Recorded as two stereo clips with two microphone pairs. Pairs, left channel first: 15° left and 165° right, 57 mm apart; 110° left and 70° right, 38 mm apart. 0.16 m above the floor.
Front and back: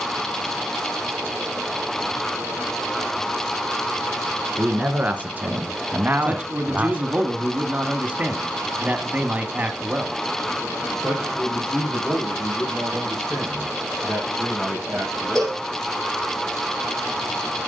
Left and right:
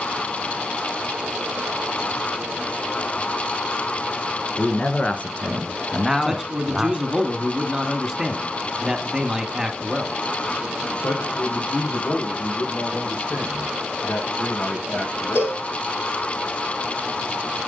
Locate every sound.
4.6 s a man speaking: 130° left, 1.8 m; by 7.0 s 115° right, 1.3 m
6.2 s a man speaking: 140° right, 1.2 m
11.0 s a man speaking: 115° left, 4.5 m
15.3 s a cowbell: 100° left, 7.5 m